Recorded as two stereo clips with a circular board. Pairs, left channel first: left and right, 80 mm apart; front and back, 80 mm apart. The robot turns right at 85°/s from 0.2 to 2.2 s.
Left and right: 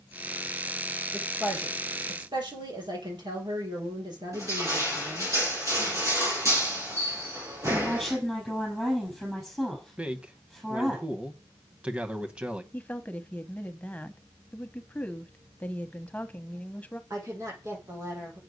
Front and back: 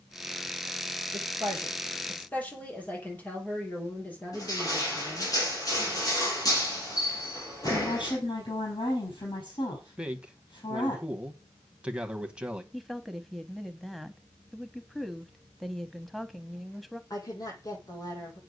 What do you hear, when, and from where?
1.1 s a woman speaking: 160° right, 5.5 m; by 5.3 s 70° right, 5.5 m
4.3 s crushing: 40° right, 6.5 m
7.7 s a woman speaking: straight ahead, 6.5 m
10.0 s a man speaking: 135° right, 0.9 m
12.7 s a woman speaking: 90° left, 1.0 m
17.1 s a woman speaking: 40° right, 6 m